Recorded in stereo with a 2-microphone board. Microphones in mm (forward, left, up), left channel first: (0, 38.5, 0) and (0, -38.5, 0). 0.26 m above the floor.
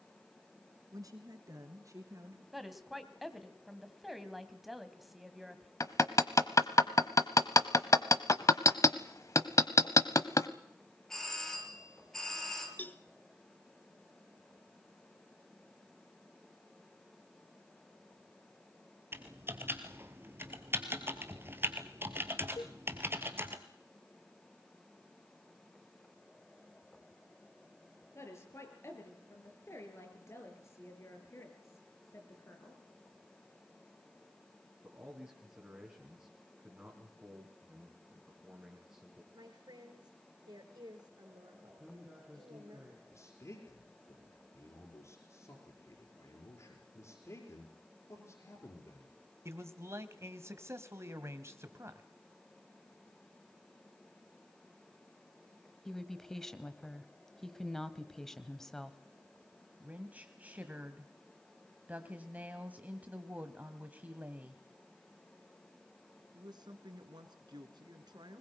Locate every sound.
0.9 s a woman speaking: 50° right (ahead or behind), 3 m; by 2.4 s 45° right (ahead or behind), 5 m
2.5 s a woman speaking: centre (ahead or behind), 1.9 m
5.8 s hammering: 45° left (ahead or behind), 0.9 m
11.1 s a doorbell: 5° left (ahead or behind), 5.5 m
12.8 s a cowbell: 25° left (ahead or behind), 1.0 m
19.1 s typing on a keyboard: 30° right (ahead or behind), 2.0 m
22.6 s a cowbell: 50° left (ahead or behind), 0.6 m
28.1 s a woman speaking: 35° left (ahead or behind), 5.5 m
34.8 s a man speaking: 15° right (ahead or behind), 3 m
39.3 s a woman speaking: 65° right (ahead or behind), 4.5 m
41.8 s a man speaking: centre (ahead or behind), 8 m
43.1 s a man speaking: 45° left (ahead or behind), 4.5 m
49.5 s a man speaking: 35° right (ahead or behind), 1.4 m
55.9 s a woman speaking: 5° left (ahead or behind), 1.2 m
59.8 s a woman speaking: 20° right (ahead or behind), 1.3 m
66.3 s a woman speaking: 70° right (ahead or behind), 3 m